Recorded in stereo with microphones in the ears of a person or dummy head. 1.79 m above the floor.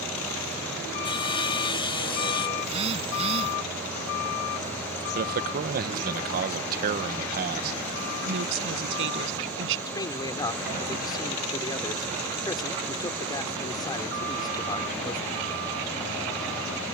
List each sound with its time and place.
1.0 s sawing: 25° left (ahead or behind)
2.6 s a phone buzzing: 40° right (ahead or behind)
5.2 s a man speaking: 55° right (ahead or behind)
8.2 s a woman speaking: 75° right (ahead or behind)
9.9 s a man speaking: 20° left (ahead or behind)